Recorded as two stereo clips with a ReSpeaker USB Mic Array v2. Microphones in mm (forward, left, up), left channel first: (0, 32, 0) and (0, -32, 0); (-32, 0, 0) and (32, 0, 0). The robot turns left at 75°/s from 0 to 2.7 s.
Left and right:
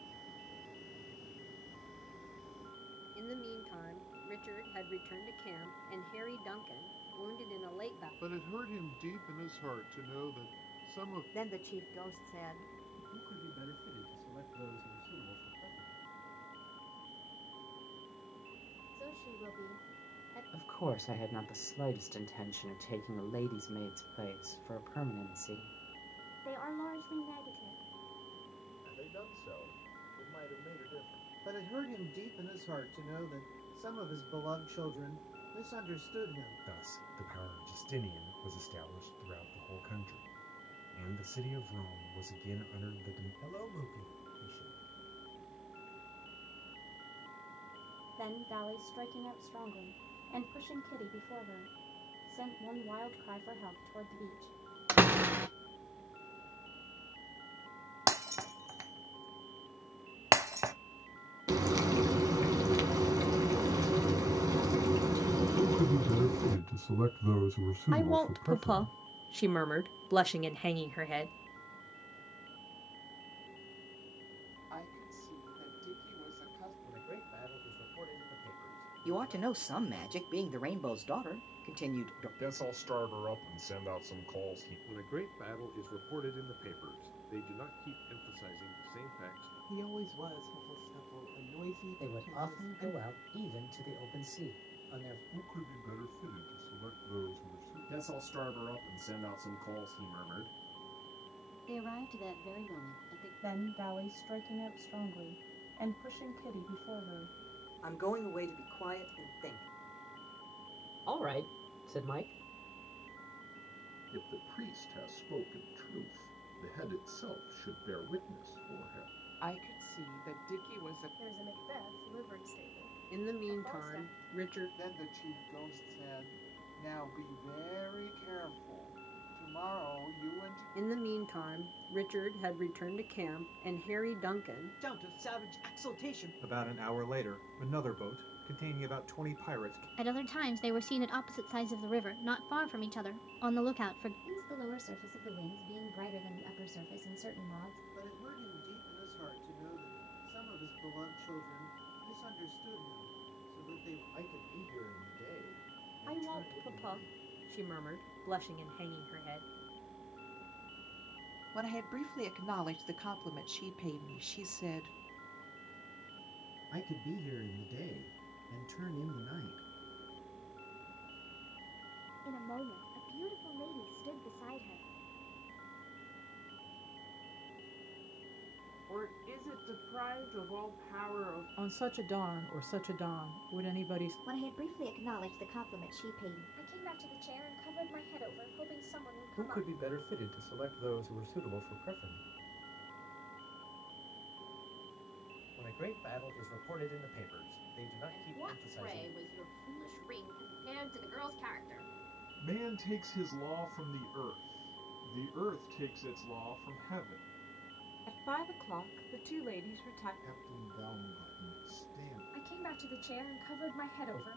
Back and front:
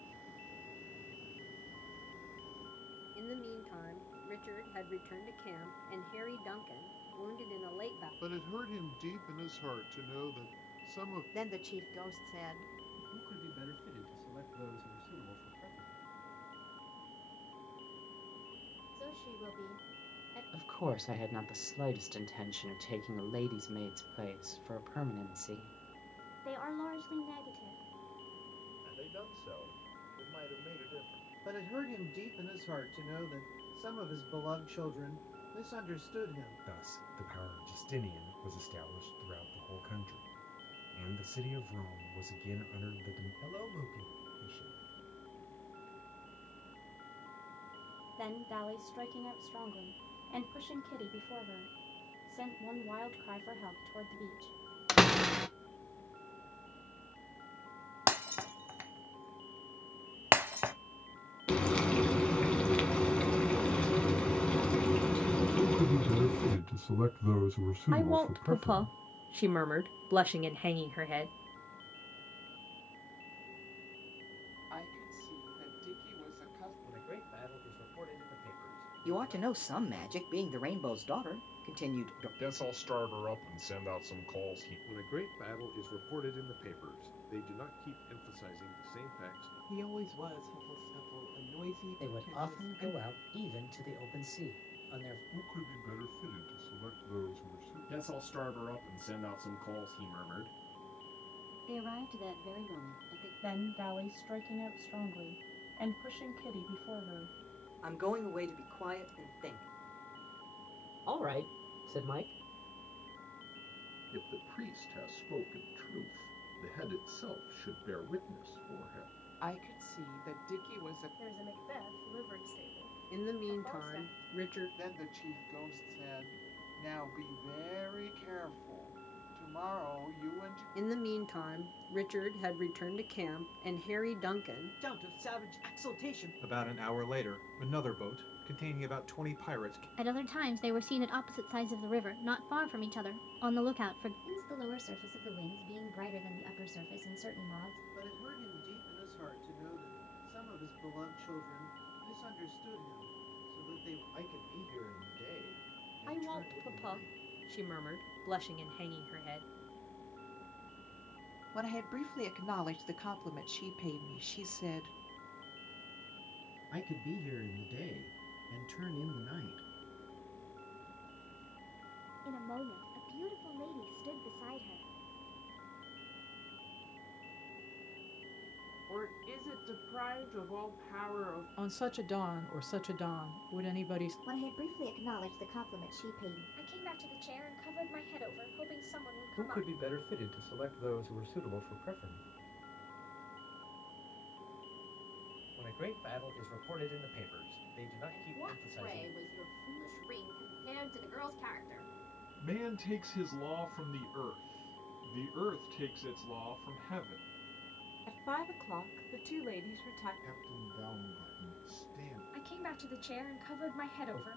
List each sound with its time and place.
3.1 s a woman speaking: 150° left, 0.8 m
8.2 s a man speaking: 90° right, 0.7 m
11.3 s a woman speaking: 75° left, 0.9 m
13.1 s a man speaking: 100° right, 3 m
18.9 s a woman speaking: 115° right, 1.3 m
20.5 s a woman speaking: 75° left, 1.1 m
26.4 s a woman speaking: 110° left, 1.0 m
28.8 s a man speaking: 80° left, 1.7 m
31.4 s a man speaking: 70° right, 1.6 m
36.7 s a man speaking: 55° right, 2 m
43.4 s a man speaking: 65° left, 2 m
48.2 s a woman speaking: 80° right, 2 m
54.9 s a door slam: 80° right, 0.7 m
58.1 s breaking glass: 55° right, 0.7 m
61.5 s frying: 105° right, 1.4 m
65.6 s a man speaking: 60° right, 2.5 m
67.9 s a woman speaking: 10° left, 0.8 m
74.7 s a woman speaking: 70° right, 3 m
76.8 s a man speaking: 110° right, 2.5 m
79.0 s a man speaking: 40° right, 1.1 m
82.4 s a man speaking: 80° right, 1.6 m
84.9 s a man speaking: 125° right, 0.7 m
89.7 s a woman speaking: 65° right, 2.5 m
92.0 s a man speaking: 95° right, 2 m
95.3 s a man speaking: 105° right, 2.5 m
97.9 s a man speaking: 115° right, 2.5 m
101.7 s a woman speaking: 30° left, 1.2 m
103.4 s a woman speaking: 70° right, 3 m
107.8 s a man speaking: 70° left, 1.6 m
111.1 s a woman speaking: 15° right, 1.1 m
114.1 s a man speaking: 60° right, 2.5 m
119.4 s a woman speaking: 130° left, 0.9 m
121.2 s a woman speaking: 115° right, 2 m
123.1 s a woman speaking: 140° right, 1.3 m
124.8 s a woman speaking: 80° left, 1.4 m
130.8 s a woman speaking: 90° right, 0.9 m
134.8 s a man speaking: 145° left, 1.0 m
136.4 s a man speaking: 85° right, 1.1 m
140.0 s a woman speaking: 35° left, 0.8 m
144.2 s a woman speaking: 85° right, 2.5 m
147.9 s a man speaking: 110° right, 3 m
154.1 s a man speaking: 75° right, 2.5 m
156.1 s a woman speaking: 95° right, 1.0 m
161.5 s a woman speaking: 140° right, 0.8 m
166.7 s a man speaking: 65° right, 3.5 m
172.2 s a woman speaking: 55° left, 0.9 m
178.9 s a woman speaking: 110° right, 1.0 m
181.6 s a woman speaking: 90° right, 0.8 m
184.3 s a woman speaking: 160° right, 1.1 m
186.6 s a woman speaking: 80° right, 2.5 m
189.4 s a man speaking: 120° right, 1.8 m
195.6 s a man speaking: 120° left, 1.9 m
198.1 s a woman speaking: 160° right, 1.6 m
202.4 s a man speaking: 65° right, 2.5 m
208.1 s a woman speaking: 135° left, 1.6 m
210.2 s a man speaking: 70° right, 2.5 m
212.3 s a woman speaking: 95° left, 1.8 m